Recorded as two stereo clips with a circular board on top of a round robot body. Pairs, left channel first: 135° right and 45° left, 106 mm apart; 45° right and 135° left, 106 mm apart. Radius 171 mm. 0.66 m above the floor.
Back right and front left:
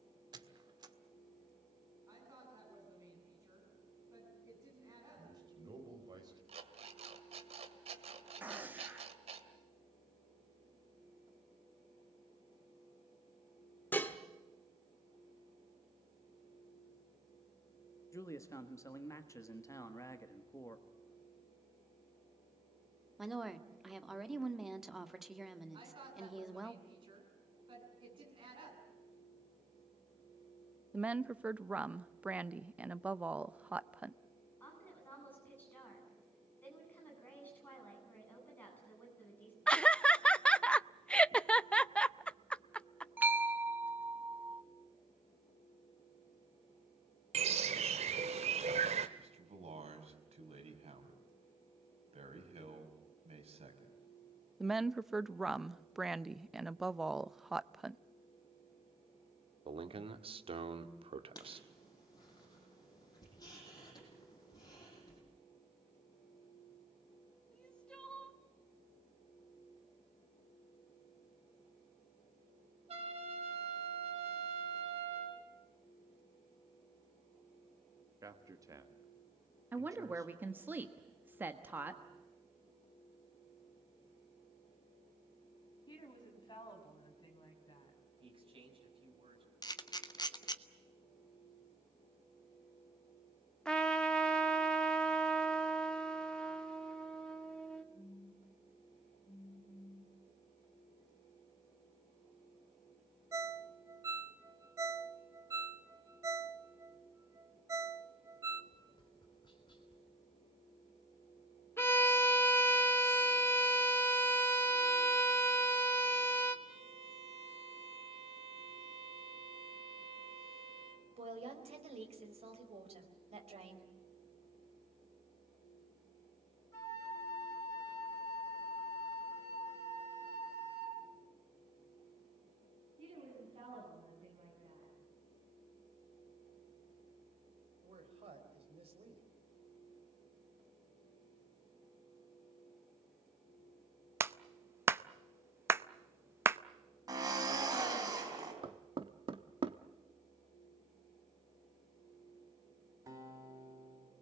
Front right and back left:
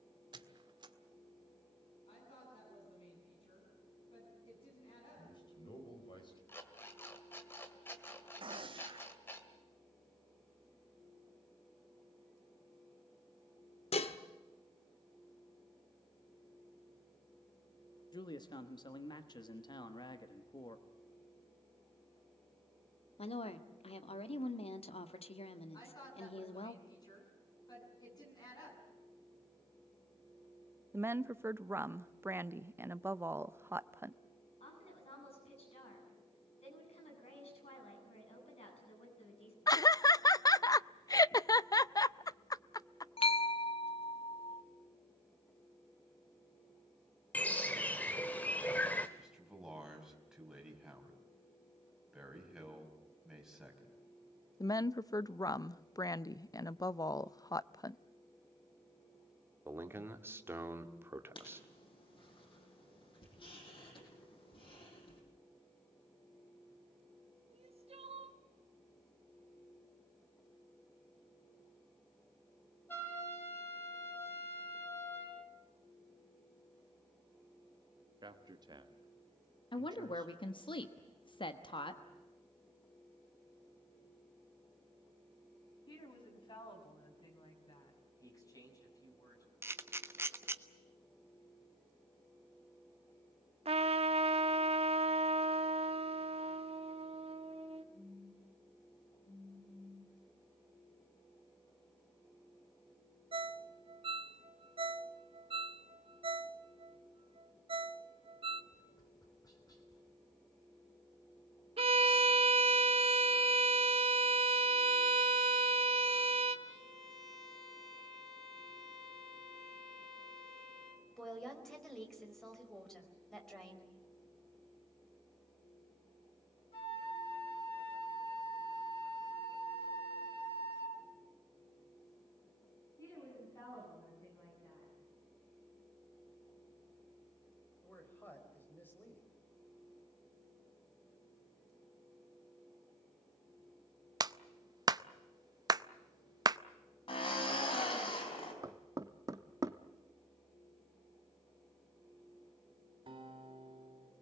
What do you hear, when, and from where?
0.3 s a squeak: 90° left, 1.6 m
2.1 s a woman speaking: 15° right, 9.5 m
5.2 s a man speaking: 5° right, 4.5 m
6.5 s an alarm clock: 25° left, 1.9 m
8.4 s a gunshot: 115° left, 1.9 m
13.9 s dishes clattering: 60° right, 1.4 m
18.1 s a man speaking: 80° right, 1.4 m
23.2 s a woman speaking: 40° right, 1.5 m
25.7 s a woman speaking: 5° left, 8.5 m
30.9 s a woman speaking: 105° left, 0.8 m
34.6 s a woman speaking: 60° right, 9 m
39.7 s laughter: 65° right, 0.5 m
43.2 s a bell: 25° right, 1.1 m
47.3 s a bird: 30° left, 0.6 m
49.2 s a man speaking: 50° left, 5 m
54.6 s a woman speaking: 40° right, 0.7 m
59.6 s a man speaking: 70° left, 1.9 m
61.4 s writing: 85° right, 6.5 m
67.5 s crying: 145° left, 1.6 m
72.9 s a trumpet: 25° left, 5.5 m
78.2 s a man speaking: 95° left, 1.4 m
79.7 s a woman speaking: 25° right, 1.5 m
85.9 s a woman speaking: 85° right, 5 m
88.2 s a man speaking: 10° left, 7.5 m
89.6 s a camera shutter: 165° right, 1.5 m
93.7 s a trumpet: 145° left, 1.6 m
97.9 s a phone buzzing: 75° right, 2 m
103.3 s a ringtone: 105° left, 1.0 m
108.7 s tapping: 95° right, 4 m
111.8 s a violin: 155° left, 2.0 m
116.7 s a violin: 40° left, 3.5 m
121.2 s a woman speaking: 40° left, 5 m
126.7 s a flute: 75° right, 8.5 m
133.0 s a woman speaking: 15° left, 8 m
137.8 s a man speaking: 25° left, 5 m
144.2 s a clap: 105° left, 0.7 m
147.1 s a drill: 10° right, 5 m
148.6 s knocking: 80° left, 0.9 m
153.1 s a guitar: 100° left, 4 m